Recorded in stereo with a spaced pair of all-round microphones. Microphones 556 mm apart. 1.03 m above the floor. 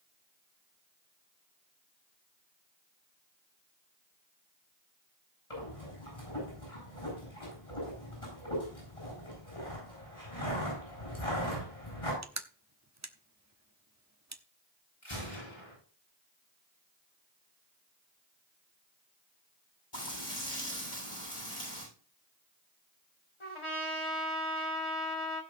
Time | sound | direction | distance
5.5 | breathing | 90° left | 9.5 m
12.2 | crushing | 30° right (ahead or behind) | 1.0 m
15.0 | a gunshot | 60° left (ahead or behind) | 10 m
19.9 | frying | 60° left (ahead or behind) | 9.5 m
23.4 | a trumpet | 60° left (ahead or behind) | 2.5 m